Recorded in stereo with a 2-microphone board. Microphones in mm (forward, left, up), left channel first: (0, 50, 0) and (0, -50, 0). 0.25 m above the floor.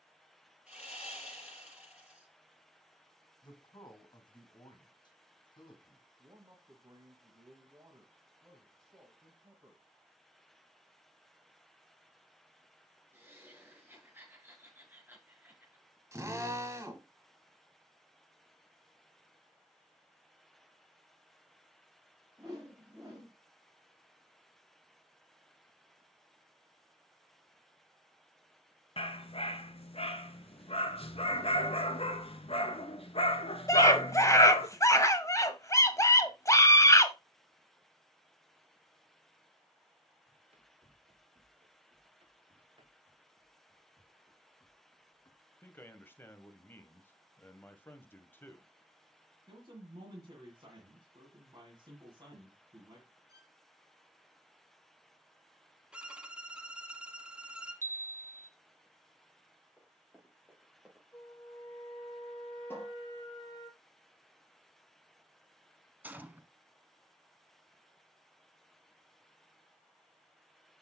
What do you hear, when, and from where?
0.7 s sawing: 10° right (ahead or behind), 5 m
3.4 s a man speaking: 50° left (ahead or behind), 2 m
6.2 s a man speaking: 40° right (ahead or behind), 1.5 m
13.1 s laughter: 20° right (ahead or behind), 4.5 m
16.1 s a drill: 30° right (ahead or behind), 1.4 m
22.4 s a whoosh: 30° right (ahead or behind), 3 m
29.0 s a dog barking: 80° left, 0.9 m
33.7 s a scream: 30° left (ahead or behind), 1.2 m
40.3 s running footsteps: 75° right (ahead or behind), 3.5 m; by 45.5 s 40° left (ahead or behind), 0.9 m
45.6 s a man speaking: 20° left (ahead or behind), 0.9 m
49.5 s a man speaking: 45° right (ahead or behind), 2.5 m
53.3 s a violin: 35° right (ahead or behind), 1.5 m
55.9 s a violin: 10° right (ahead or behind), 1.0 m
57.8 s a chime: 25° left (ahead or behind), 0.6 m
59.8 s running footsteps: centre (ahead or behind), 4.5 m; by 61.0 s 10° right (ahead or behind), 3 m
61.1 s a flute: 10° left (ahead or behind), 3 m
62.7 s a cupboard door: 20° left (ahead or behind), 3 m
66.0 s a gunshot: 15° right (ahead or behind), 0.7 m